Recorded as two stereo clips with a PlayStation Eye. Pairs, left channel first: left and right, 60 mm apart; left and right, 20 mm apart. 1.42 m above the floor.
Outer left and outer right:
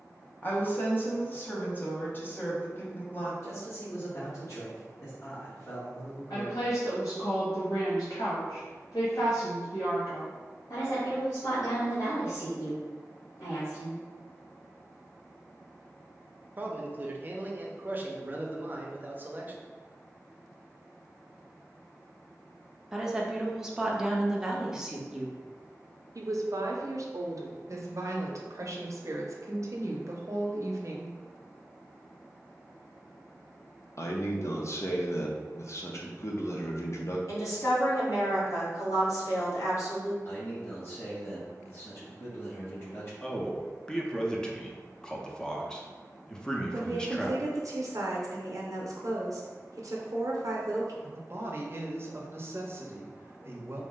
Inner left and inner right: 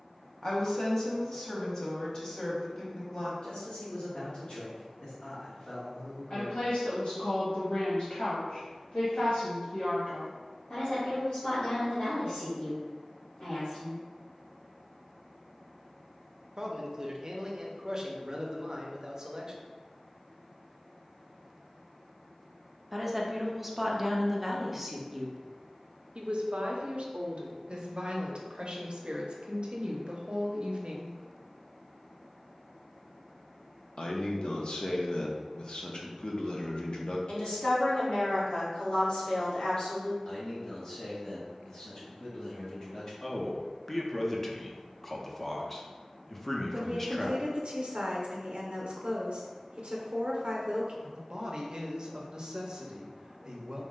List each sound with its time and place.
0.4 s a woman speaking: 35° left (ahead or behind), 1.0 m
3.4 s a man speaking: 55° left (ahead or behind), 1.2 m
6.3 s a woman speaking: 80° left, 1.5 m
10.7 s a woman speaking: 80° left, 1.2 m
16.6 s a man speaking: 30° right (ahead or behind), 0.6 m
22.9 s a woman speaking: 10° right (ahead or behind), 0.6 m
26.1 s a woman speaking: 65° right (ahead or behind), 0.6 m
27.7 s a woman speaking: 60° right (ahead or behind), 0.7 m
34.0 s a man speaking: 50° left (ahead or behind), 0.6 m
37.3 s a woman speaking: 60° left (ahead or behind), 1.5 m
40.2 s a man speaking: 40° left (ahead or behind), 1.6 m
43.2 s a man speaking: 10° left (ahead or behind), 0.6 m
46.7 s a woman speaking: 70° right (ahead or behind), 0.7 m
51.0 s a man speaking: 40° right (ahead or behind), 0.7 m